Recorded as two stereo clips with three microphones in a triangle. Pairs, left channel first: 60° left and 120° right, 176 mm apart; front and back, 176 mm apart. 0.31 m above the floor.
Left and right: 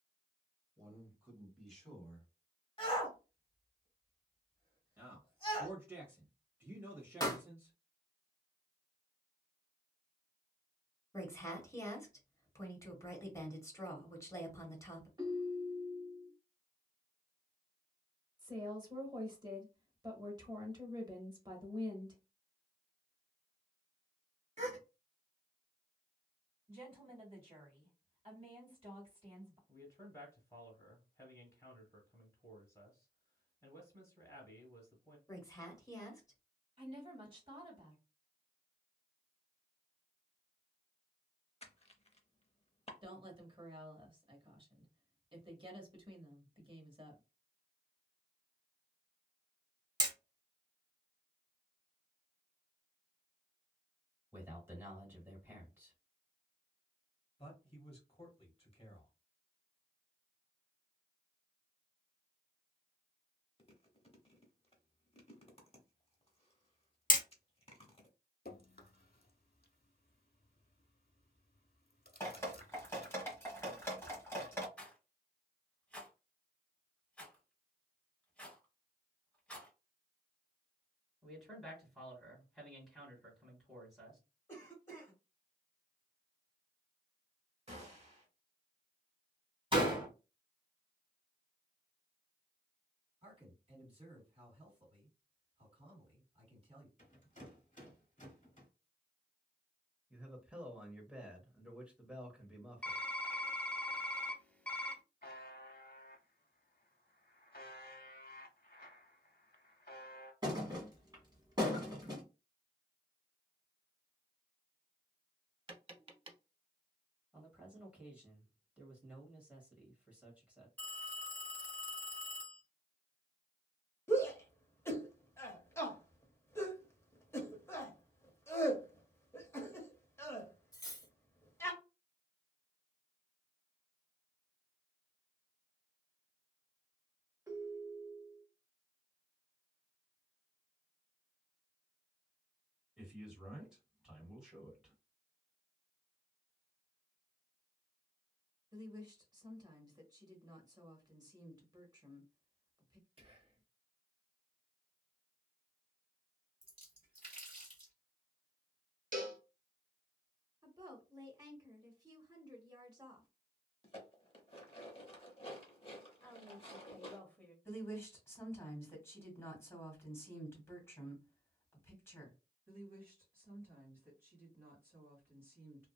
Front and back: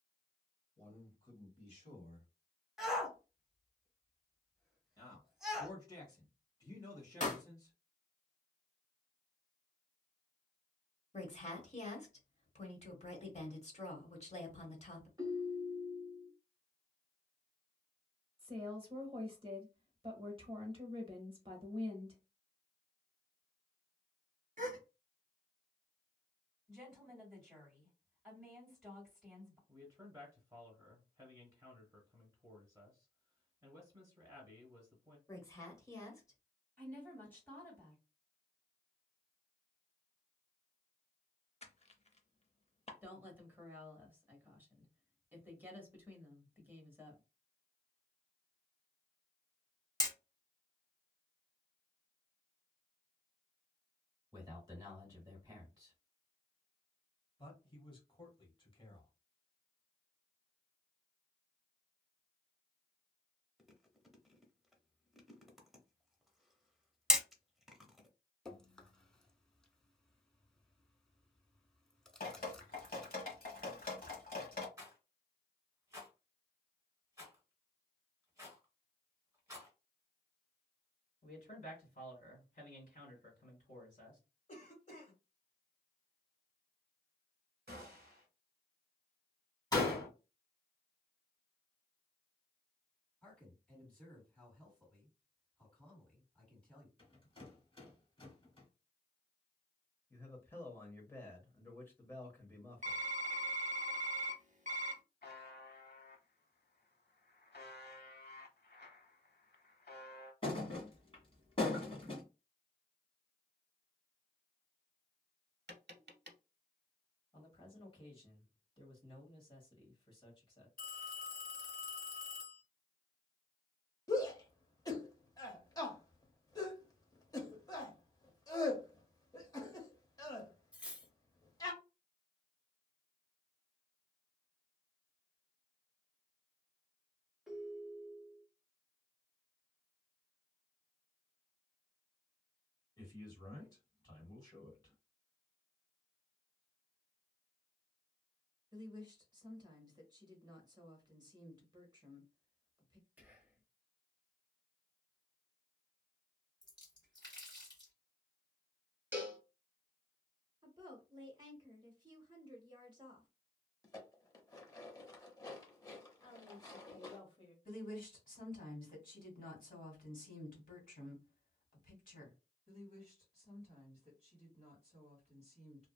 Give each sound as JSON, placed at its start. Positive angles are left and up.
{"t": 0.8, "sound": "a man speaking", "azimuth_deg": -75, "distance_m": 1.4}
{"t": 2.8, "sound": "a shout", "azimuth_deg": 95, "distance_m": 1.2}
{"t": 5.0, "sound": "a man speaking", "azimuth_deg": -50, "distance_m": 1.3}
{"t": 7.2, "sound": "a pop", "azimuth_deg": 0, "distance_m": 0.8}
{"t": 11.1, "sound": "a woman speaking", "azimuth_deg": 0, "distance_m": 1.1}
{"t": 15.2, "sound": "a ringtone", "azimuth_deg": -145, "distance_m": 0.9}
{"t": 18.4, "sound": "a woman speaking", "azimuth_deg": -165, "distance_m": 1.1}
{"t": 24.6, "sound": "a gasp", "azimuth_deg": -155, "distance_m": 0.6}
{"t": 26.7, "sound": "a woman speaking", "azimuth_deg": -90, "distance_m": 1.8}
{"t": 29.7, "sound": "a man speaking", "azimuth_deg": 120, "distance_m": 1.0}
{"t": 35.3, "sound": "a woman speaking", "azimuth_deg": 35, "distance_m": 1.3}
{"t": 36.8, "sound": "a woman speaking", "azimuth_deg": -75, "distance_m": 2.0}
{"t": 41.6, "sound": "crushing", "azimuth_deg": 30, "distance_m": 0.5}
{"t": 43.0, "sound": "a woman speaking", "azimuth_deg": -115, "distance_m": 1.0}
{"t": 50.0, "sound": "hammering", "azimuth_deg": -60, "distance_m": 0.7}
{"t": 54.3, "sound": "a man speaking", "azimuth_deg": -170, "distance_m": 1.6}
{"t": 57.4, "sound": "a man speaking", "azimuth_deg": 40, "distance_m": 1.2}
{"t": 63.6, "sound": "chewing", "azimuth_deg": 90, "distance_m": 0.7}
{"t": 67.1, "sound": "hammering", "azimuth_deg": 95, "distance_m": 0.5}
{"t": 68.5, "sound": "dripping", "azimuth_deg": 85, "distance_m": 0.6}
{"t": 72.2, "sound": "dripping", "azimuth_deg": -15, "distance_m": 1.1}
{"t": 74.8, "sound": "a rattle", "azimuth_deg": 135, "distance_m": 1.3}
{"t": 81.2, "sound": "a man speaking", "azimuth_deg": -30, "distance_m": 1.7}
{"t": 84.5, "sound": "a cough", "azimuth_deg": -5, "distance_m": 1.3}
{"t": 87.7, "sound": "a gunshot", "azimuth_deg": -165, "distance_m": 0.9}
{"t": 89.7, "sound": "a door slam", "azimuth_deg": -65, "distance_m": 1.9}
{"t": 93.2, "sound": "a man speaking", "azimuth_deg": -80, "distance_m": 2.0}
{"t": 97.0, "sound": "a rattle", "azimuth_deg": 45, "distance_m": 1.2}
{"t": 100.1, "sound": "a man speaking", "azimuth_deg": -50, "distance_m": 0.9}
{"t": 102.8, "sound": "typing on a keyboard", "azimuth_deg": 140, "distance_m": 0.5}
{"t": 105.2, "sound": "a buzzer", "azimuth_deg": 25, "distance_m": 0.6}
{"t": 110.4, "sound": "a thud", "azimuth_deg": -55, "distance_m": 1.5}
{"t": 115.7, "sound": "tapping", "azimuth_deg": -175, "distance_m": 0.6}
{"t": 117.3, "sound": "a man speaking", "azimuth_deg": -40, "distance_m": 1.4}
{"t": 120.8, "sound": "a phone ringing", "azimuth_deg": -20, "distance_m": 1.2}
{"t": 124.1, "sound": "a shout", "azimuth_deg": 15, "distance_m": 0.9}
{"t": 130.7, "sound": "cutlery clinking", "azimuth_deg": 100, "distance_m": 0.6}
{"t": 137.5, "sound": "a ringtone", "azimuth_deg": -95, "distance_m": 0.7}
{"t": 143.0, "sound": "a man speaking", "azimuth_deg": -40, "distance_m": 1.7}
{"t": 148.7, "sound": "a woman speaking", "azimuth_deg": -155, "distance_m": 1.0}
{"t": 153.2, "sound": "whispering", "azimuth_deg": -110, "distance_m": 1.0}
{"t": 156.6, "sound": "a splash", "azimuth_deg": -65, "distance_m": 1.8}
{"t": 159.1, "sound": "a cowbell", "azimuth_deg": -105, "distance_m": 0.8}
{"t": 160.6, "sound": "a woman speaking", "azimuth_deg": -155, "distance_m": 0.9}
{"t": 163.8, "sound": "dishes clattering", "azimuth_deg": 50, "distance_m": 0.7}
{"t": 166.2, "sound": "a woman speaking", "azimuth_deg": -10, "distance_m": 1.0}
{"t": 167.7, "sound": "a woman speaking", "azimuth_deg": -15, "distance_m": 1.7}
{"t": 172.7, "sound": "a woman speaking", "azimuth_deg": -45, "distance_m": 1.8}